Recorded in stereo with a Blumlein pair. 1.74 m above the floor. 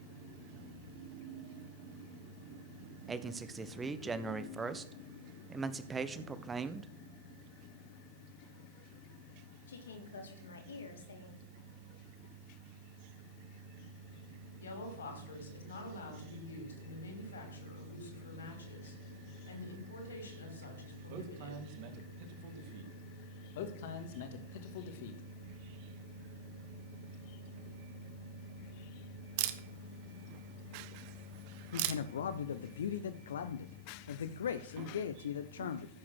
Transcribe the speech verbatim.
eighteen sixty-three, January first, Emancipation proclaimed. She came closer to my ear, saying, Yellow phosphorus is not allowed to be used in the manufacture of lucifer matches, and the importation of such is both plans met a pitiful defeat. Both plans met a pitiful defeat. He can have robbed it of the beauty that gladdened it, of the grace and gaiety that charmed it.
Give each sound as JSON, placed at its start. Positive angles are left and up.
{"t": 3.1, "sound": "a man speaking", "azimuth_deg": -15, "distance_m": 1.4}
{"t": 9.7, "sound": "a woman speaking", "azimuth_deg": 70, "distance_m": 3.5}
{"t": 14.6, "sound": "a woman speaking", "azimuth_deg": 70, "distance_m": 5.0}
{"t": 21.1, "sound": "a man speaking", "azimuth_deg": -45, "distance_m": 3.5}
{"t": 23.6, "sound": "a man speaking", "azimuth_deg": 55, "distance_m": 2.0}
{"t": 29.4, "sound": "a camera shutter", "azimuth_deg": -50, "distance_m": 1.3}
{"t": 31.7, "sound": "a man speaking", "azimuth_deg": 65, "distance_m": 0.9}